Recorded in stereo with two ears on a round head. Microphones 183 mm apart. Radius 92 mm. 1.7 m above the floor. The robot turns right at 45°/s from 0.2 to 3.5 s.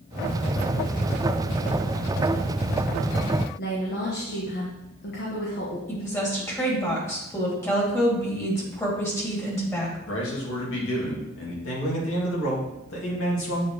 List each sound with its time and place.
3.6 s a woman speaking: 50° left (ahead or behind), 1.3 m
5.9 s a woman speaking: 15° left (ahead or behind), 2.5 m
10.1 s a man speaking: 70° left (ahead or behind), 2 m
11.6 s a man speaking: 75° left (ahead or behind), 2 m